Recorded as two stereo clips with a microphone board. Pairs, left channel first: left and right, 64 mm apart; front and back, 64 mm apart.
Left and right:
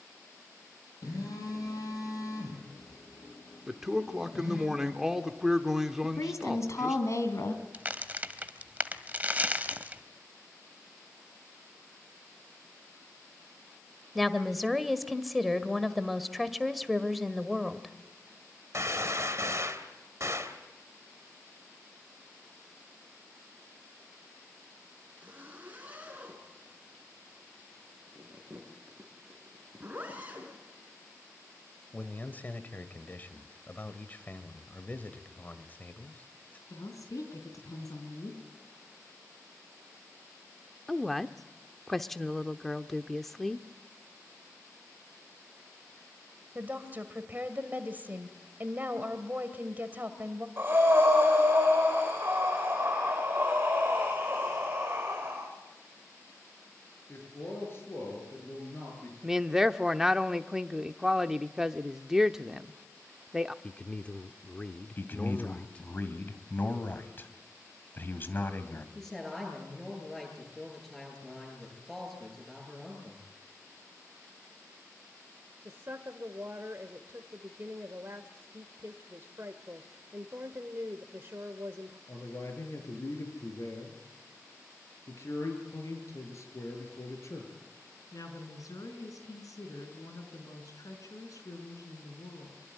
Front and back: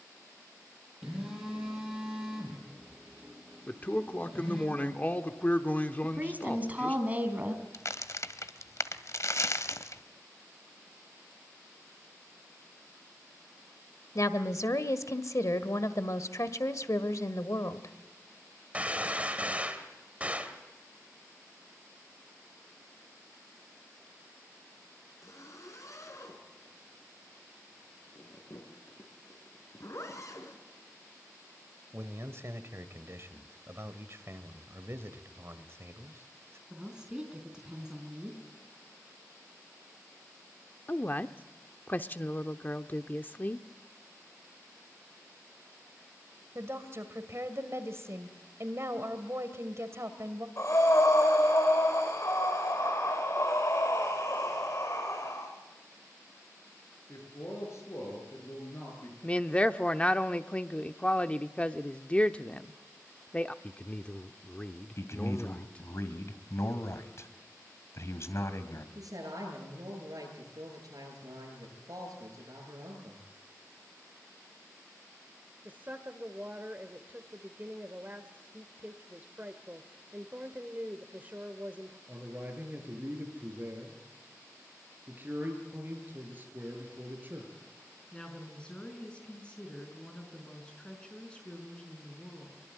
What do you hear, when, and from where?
1.0 s a phone buzzing: 100° left, 6.5 m
3.7 s a man speaking: 15° right, 1.4 m
6.0 s a woman speaking: 120° left, 3.5 m
7.7 s a crack: 30° right, 1.2 m
14.2 s a woman speaking: straight ahead, 1.6 m
18.7 s a gunshot: 115° right, 2 m
25.2 s a zipper: 30° right, 4.5 m
31.9 s a man speaking: 145° left, 1.7 m
36.7 s a woman speaking: 105° left, 4 m
40.9 s a woman speaking: 10° left, 0.8 m
46.5 s a woman speaking: 145° right, 2.5 m
50.6 s breathing: 40° right, 9.5 m
57.1 s a man speaking: 40° left, 9.5 m
59.2 s a man speaking: 20° right, 0.7 m
63.6 s a man speaking: 45° left, 0.8 m
65.0 s a man speaking: 35° left, 2.5 m
69.0 s a man speaking: 170° left, 9.5 m
75.7 s a woman speaking: 130° right, 1.4 m
82.1 s a man speaking: 120° left, 6.5 m
88.1 s a woman speaking: 75° left, 5.5 m